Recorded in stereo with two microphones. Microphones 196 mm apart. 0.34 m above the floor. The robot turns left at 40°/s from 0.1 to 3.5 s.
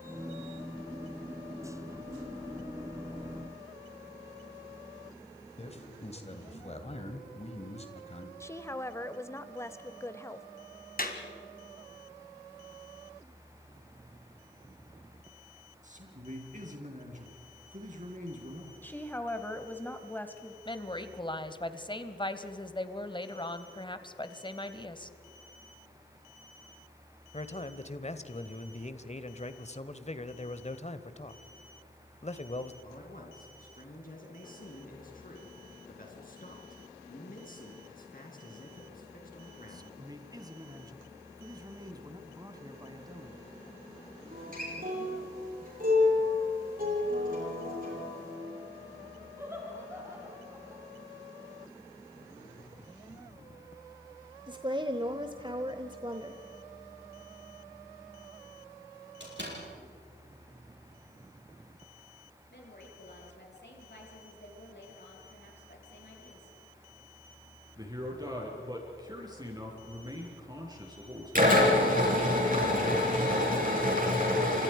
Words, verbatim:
If, instead of a flat iron, we use a con- She, however, was not blessed with good health. Certainly is an angel, for these remains were not. She, however, was not blessed with... Men were equalized by the same vices as they were later on, perhaps by the same ideas. For a time, the two masculine human beings ate and drank with so much vigor that there was no time for talk. Leffingwell was... All at once, strange as it may seem, it is true. The vessel stopped, mid-sea, as fast as if it was fixed on the ground. Certainly is an angel, for these remains were not brought here by a demon. Displayed enormous power and splendor. Men were equalized by the same vices as they were later on, perhaps by the same ideas. The hero died, but curiously enough, remained conscious the whole time.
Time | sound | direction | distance
5.6 | a man speaking | 35° left (ahead or behind) | 2 m
8.4 | a woman speaking | 15° left (ahead or behind) | 1.2 m
11.0 | a clap | 50° left (ahead or behind) | 2.5 m
15.8 | a man speaking | 40° right (ahead or behind) | 5 m
18.8 | a woman speaking | 10° left (ahead or behind) | 1.5 m
20.6 | a woman speaking | 25° left (ahead or behind) | 1.5 m
27.3 | a man speaking | 35° left (ahead or behind) | 1.2 m
32.8 | a man speaking | 45° left (ahead or behind) | 5 m
39.7 | a man speaking | 20° right (ahead or behind) | 2 m
44.3 | a guitar | 45° right (ahead or behind) | 8.5 m
49.4 | laughter | 15° right (ahead or behind) | 3 m
54.5 | a woman speaking | 25° right (ahead or behind) | 1.1 m
59.2 | a door slam | 65° right (ahead or behind) | 7.5 m
62.5 | a woman speaking | 60° left (ahead or behind) | 7.5 m
67.8 | a man speaking | 20° right (ahead or behind) | 6 m
71.3 | a drill | 45° right (ahead or behind) | 7 m